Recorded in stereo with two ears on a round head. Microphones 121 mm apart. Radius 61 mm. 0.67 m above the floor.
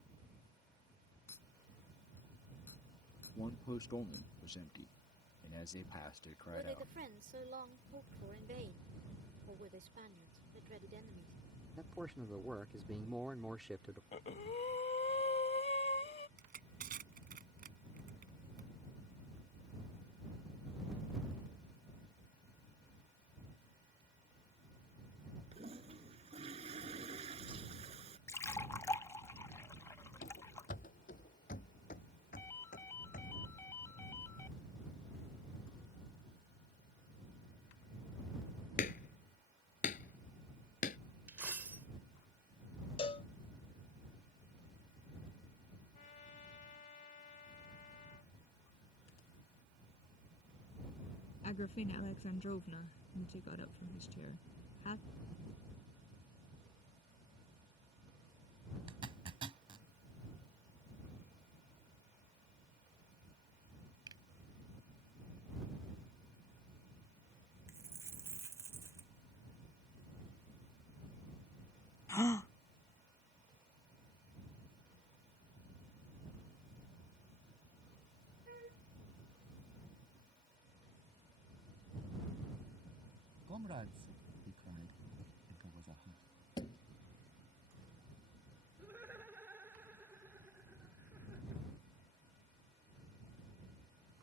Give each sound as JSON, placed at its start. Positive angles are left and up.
{"t": 1.3, "sound": "a clink", "side_deg": 20}
{"t": 3.4, "sound": "a man speaking", "side_deg": 30}
{"t": 6.5, "sound": "a woman speaking", "side_deg": -60}
{"t": 11.8, "sound": "a man speaking", "side_deg": 0}
{"t": 14.1, "sound": "breathing", "side_deg": 50}
{"t": 16.4, "sound": "crushing", "side_deg": -65}
{"t": 25.5, "sound": "a toilet flushing", "side_deg": -45}
{"t": 28.3, "sound": "a splash", "side_deg": 20}
{"t": 30.2, "sound": "running footsteps", "side_deg": 65}
{"t": 32.4, "sound": "a ringtone", "side_deg": 20}
{"t": 38.8, "sound": "hammering", "side_deg": 65}
{"t": 41.3, "sound": "a dropped coin", "side_deg": -15}
{"t": 43.0, "sound": "a cowbell", "side_deg": 40}
{"t": 45.9, "sound": "a trumpet", "side_deg": 60}
{"t": 51.4, "sound": "a woman speaking", "side_deg": 50}
{"t": 58.9, "sound": "a zipper", "side_deg": -40}
{"t": 64.1, "sound": "a finger snap", "side_deg": -30}
{"t": 67.7, "sound": "a dropped coin", "side_deg": -20}
{"t": 72.1, "sound": "a gasp", "side_deg": 20}
{"t": 78.5, "sound": "a flute", "side_deg": -75}
{"t": 83.5, "sound": "a man speaking", "side_deg": -40}
{"t": 86.6, "sound": "a thud", "side_deg": 35}
{"t": 88.8, "sound": "laughter", "side_deg": -10}